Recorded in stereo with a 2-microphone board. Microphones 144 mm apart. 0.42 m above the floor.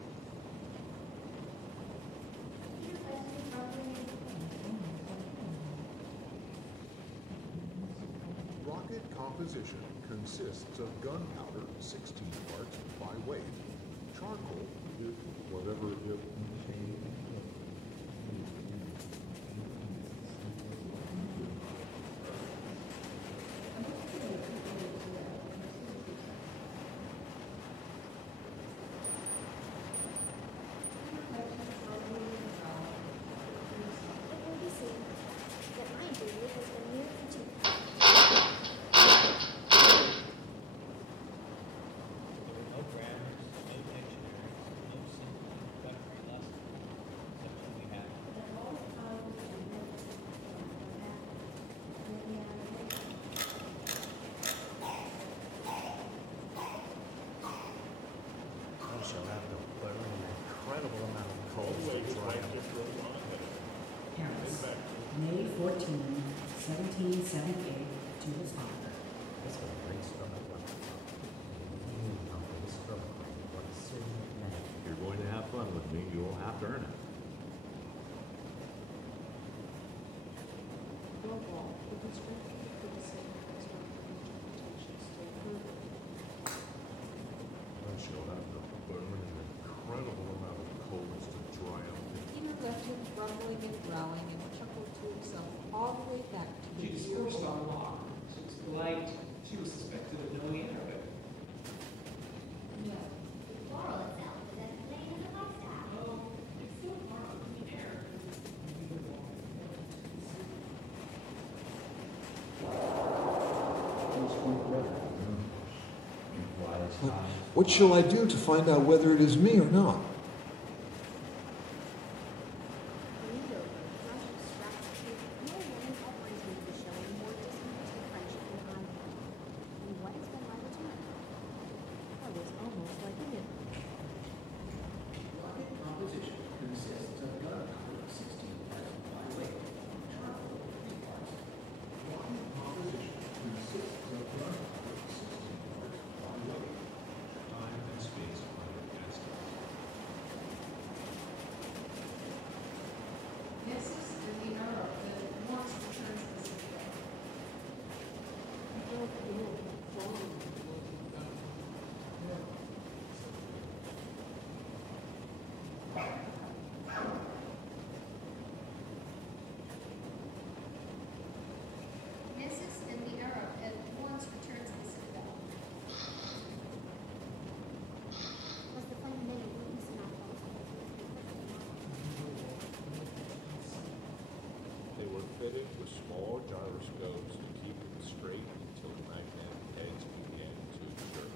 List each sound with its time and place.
2.8 s a woman speaking: 45° right (ahead or behind), 5.5 m
4.2 s a woman speaking: 10° right (ahead or behind), 2.5 m
8.6 s a man speaking: 25° right (ahead or behind), 0.8 m
15.0 s a man speaking: 40° right (ahead or behind), 0.9 m
16.4 s a man speaking: 60° left (ahead or behind), 1.8 m
20.8 s a man speaking: 45° right (ahead or behind), 4.5 m
23.7 s a woman speaking: 35° right (ahead or behind), 4 m
29.0 s an alarm clock: 20° right (ahead or behind), 0.5 m
31.0 s a woman speaking: 35° right (ahead or behind), 5 m
34.3 s a woman speaking: 25° left (ahead or behind), 1.4 m
37.6 s a drill: 35° right (ahead or behind), 0.6 m
42.5 s a man speaking: 60° left (ahead or behind), 1.8 m
48.3 s a woman speaking: 80° right, 6.5 m
52.9 s a camera shutter: 80° right, 1.0 m
54.8 s a cough: 80° right, 7 m
58.9 s a man speaking: 20° right (ahead or behind), 1.1 m
61.5 s a man speaking: 40° right (ahead or behind), 1.2 m
64.2 s a man speaking: 35° right (ahead or behind), 4 m
69.4 s a man speaking: 25° left (ahead or behind), 2.5 m
74.7 s a man speaking: 15° right (ahead or behind), 0.9 m
81.1 s a woman speaking: 35° left (ahead or behind), 1.5 m
86.5 s breaking glass: 35° right (ahead or behind), 2.5 m
87.8 s a man speaking: 20° left (ahead or behind), 1.2 m
92.3 s a woman speaking: 35° right (ahead or behind), 1.3 m
96.8 s a woman speaking: 70° right (ahead or behind), 5 m
102.7 s a woman speaking: 40° right (ahead or behind), 6.5 m
105.8 s a woman speaking: 65° right (ahead or behind), 4.5 m
108.5 s a man speaking: 60° right (ahead or behind), 5 m
112.6 s an explosion: 35° right (ahead or behind), 3 m
114.1 s a man speaking: 80° right, 7.5 m
117.0 s a man speaking: 40° left (ahead or behind), 1.0 m
123.2 s a woman speaking: 10° left (ahead or behind), 1.5 m
125.4 s a woman speaking: 25° left (ahead or behind), 1.2 m
132.2 s a woman speaking: 15° left (ahead or behind), 1.0 m
133.5 s footsteps: 65° right (ahead or behind), 7.5 m; by 135.2 s 70° right (ahead or behind), 8.5 m
135.3 s a man speaking: 35° right (ahead or behind), 5 m
142.0 s a man speaking: 60° right (ahead or behind), 6 m
147.5 s a man speaking: 45° right (ahead or behind), 3.5 m
153.6 s a woman speaking: 80° right, 4 m
158.7 s a woman speaking: 35° left (ahead or behind), 1.6 m
162.2 s a man speaking: 70° right (ahead or behind), 6 m
165.8 s a zipper: 80° right, 8.5 m
172.3 s a woman speaking: 75° right (ahead or behind), 3 m
175.9 s a camera shutter: 50° right (ahead or behind), 4 m
178.7 s a woman speaking: 25° right (ahead or behind), 1.3 m
181.7 s a man speaking: 25° right (ahead or behind), 5 m
185.0 s a man speaking: 35° right (ahead or behind), 1.0 m